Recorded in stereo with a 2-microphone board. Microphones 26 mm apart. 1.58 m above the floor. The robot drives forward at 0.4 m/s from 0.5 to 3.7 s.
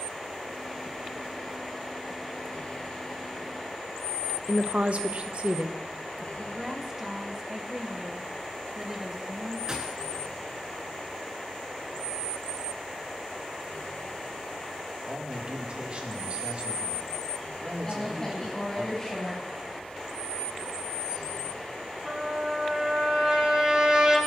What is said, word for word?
In the pause which succeeded. The grass dies every year, but it is born. All my meditation starts with me. I look at the orator short.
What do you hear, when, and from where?
4.5 s a woman speaking: 55° right (ahead or behind), 1.1 m
6.3 s a woman speaking: 20° right (ahead or behind), 2.0 m
9.7 s a gunshot: 30° right (ahead or behind), 3 m
15.1 s a man speaking: 50° right (ahead or behind), 3.5 m
17.9 s a woman speaking: 20° left (ahead or behind), 9.5 m
22.1 s a trumpet: 35° right (ahead or behind), 6.5 m